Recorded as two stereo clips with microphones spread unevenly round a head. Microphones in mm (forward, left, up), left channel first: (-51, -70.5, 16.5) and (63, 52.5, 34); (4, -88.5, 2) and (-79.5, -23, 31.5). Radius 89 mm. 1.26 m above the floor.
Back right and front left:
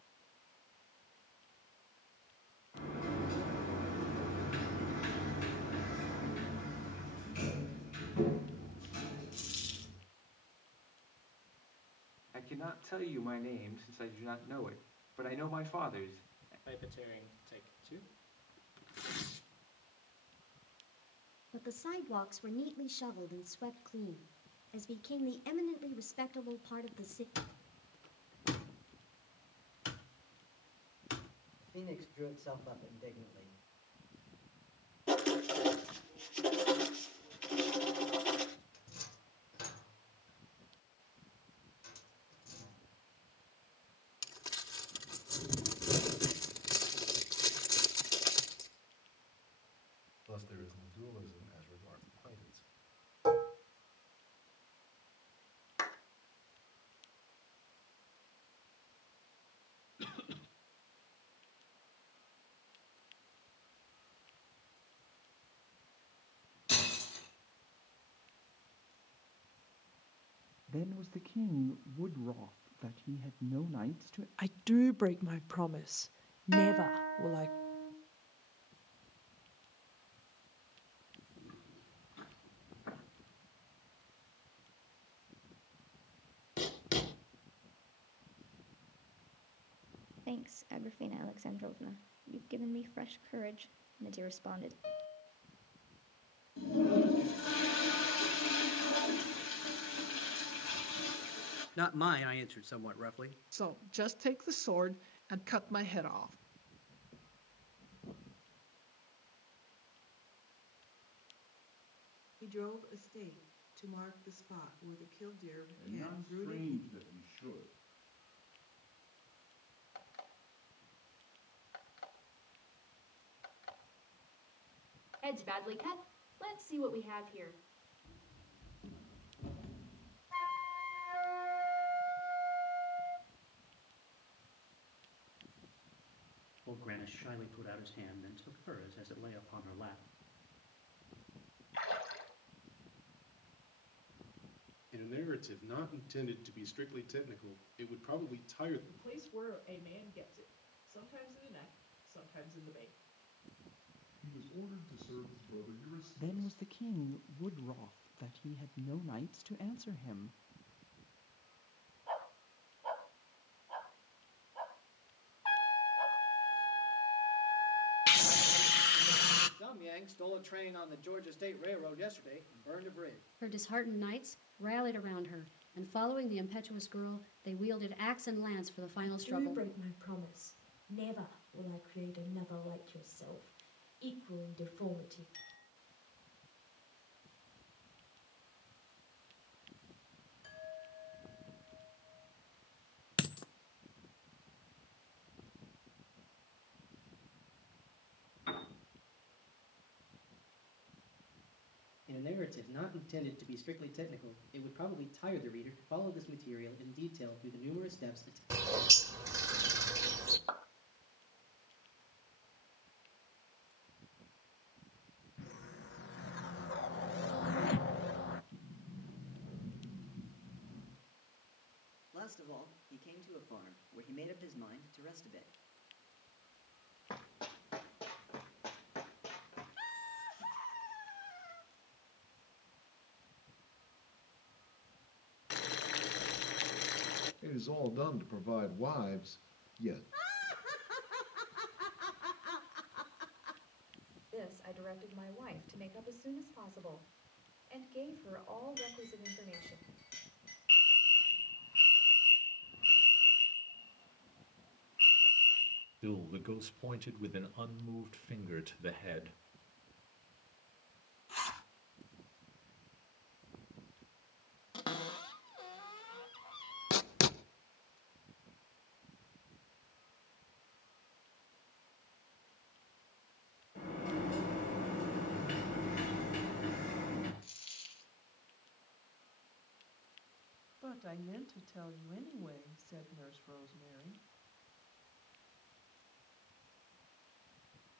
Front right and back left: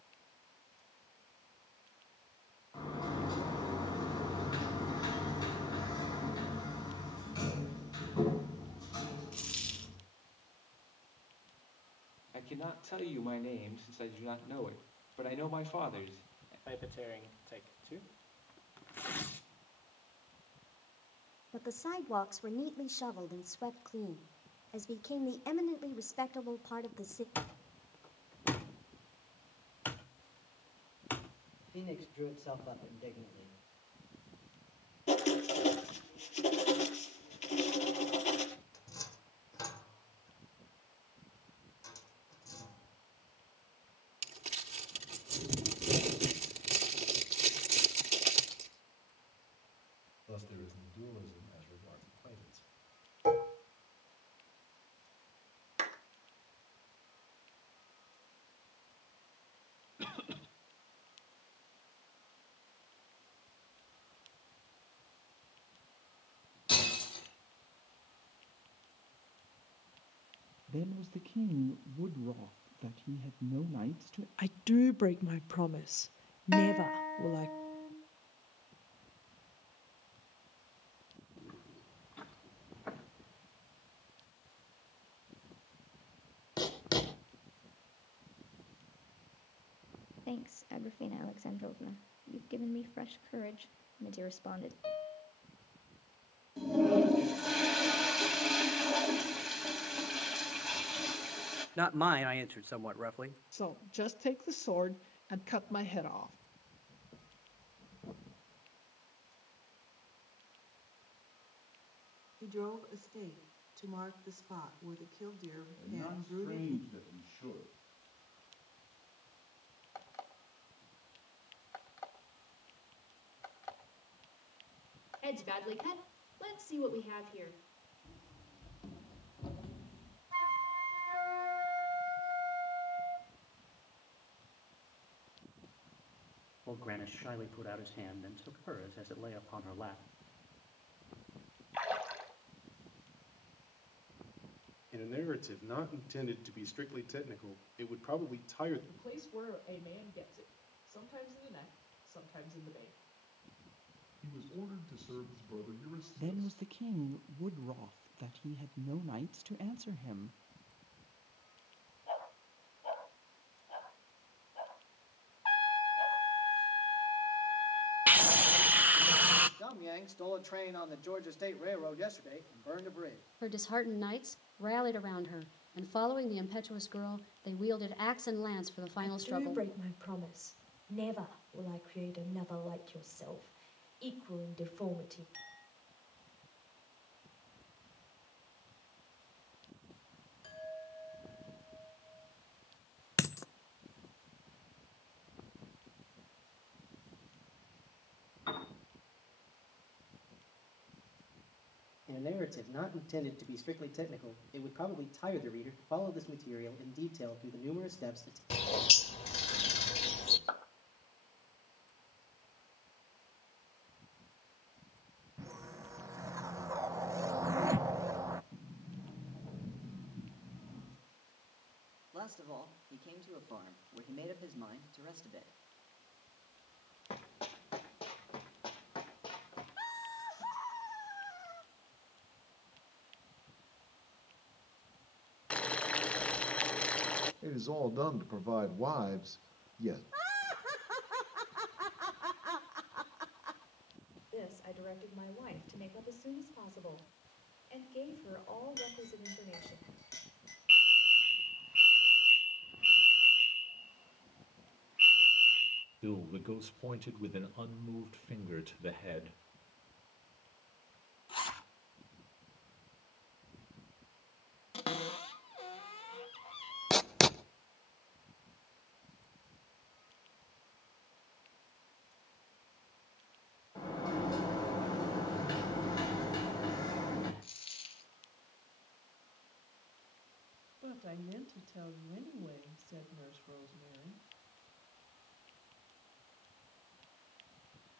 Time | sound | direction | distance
2.7 | a sliding door | 90° right | 9.5 m
9.3 | a dropped coin | 120° right | 7 m
12.3 | a man speaking | 55° right | 3.5 m
16.7 | tearing paper | 110° right | 2 m
21.5 | a woman speaking | 100° right | 1.9 m
27.4 | an alarm clock | 115° right | 1.8 m
31.6 | a man speaking | 65° right | 6 m
35.1 | writing | 45° right | 6 m
38.7 | a cupboard door | 100° right | 3.5 m
44.2 | crumpling | 160° left | 3 m
50.3 | a man speaking | 50° right | 7 m
53.2 | dishes clattering | 115° left | 1.4 m
55.8 | a clap | 155° left | 1.9 m
60.0 | a cough | 145° right | 2.5 m
66.7 | breaking glass | 75° right | 7 m
70.7 | a woman speaking | 130° left | 0.7 m
74.4 | a woman speaking | 40° right | 0.5 m
76.5 | a guitar | 145° right | 4 m
81.4 | footsteps | 110° right | 5 m
86.6 | writing | 90° right | 4.5 m
90.3 | a woman speaking | 5° right | 0.7 m
94.8 | a piano | 80° right | 0.8 m
96.6 | a toilet flushing | 135° right | 3.5 m
101.8 | a man speaking | 145° right | 0.9 m
103.5 | a woman speaking | 15° left | 0.5 m
106.9 | breathing | 85° right | 1.8 m
112.4 | a woman speaking | 165° right | 4.5 m
115.8 | a man speaking | 90° right | 7.5 m
120.0 | an alarm clock | 105° right | 4 m
125.2 | a woman speaking | 35° right | 5 m
128.1 | running footsteps | 95° right | 2.5 m
130.3 | a flute | 140° left | 1.3 m
136.7 | a man speaking | 105° right | 2.5 m
141.7 | a splash | 140° right | 7.5 m
144.9 | a man speaking | 105° right | 3.5 m
148.9 | a woman speaking | 90° right | 5.5 m
154.2 | a man speaking | 135° right | 5 m
156.2 | a woman speaking | 175° left | 0.6 m
162.1 | a dog barking | 45° right | 8.5 m
165.4 | a trumpet | 70° right | 2.5 m
168.1 | a scream | 140° right | 1.4 m
169.6 | a man speaking | 95° right | 3 m
173.4 | a woman speaking | 90° right | 1.5 m
179.0 | a woman speaking | 125° right | 5.5 m
185.3 | a clink | 145° right | 5 m
190.4 | a chime | 75° right | 5 m
193.2 | a dropped coin | 95° right | 0.5 m
198.5 | a piano | 85° right | 9.5 m
202.1 | a man speaking | 100° right | 2 m
208.5 | a bird | 5° right | 1.2 m
210.5 | a clap | 15° right | 2 m
215.4 | a whoosh | 165° right | 0.6 m
218.5 | a sliding door | 105° right | 8.5 m
222.1 | a man speaking | 175° right | 3 m
227.1 | running footsteps | 65° right | 4 m
229.8 | laughter | 95° right | 2.5 m
235.5 | boiling | 115° right | 0.5 m
237.4 | a man speaking | 155° right | 1.5 m
240.1 | laughter | 150° right | 1.4 m
244.3 | a woman speaking | 35° right | 5.5 m
248.8 | a clink | 100° right | 6.5 m
250.7 | a fire alarm | 110° right | 0.8 m
256.0 | a man speaking | 95° left | 0.8 m
261.3 | a zipper | 80° right | 6.5 m
264.7 | a cupboard door | 70° right | 1.3 m
266.9 | writing | 130° right | 0.7 m
273.8 | a sliding door | 90° right | 7 m
277.4 | a dropped coin | 75° right | 3 m
280.8 | a woman speaking | 135° left | 2 m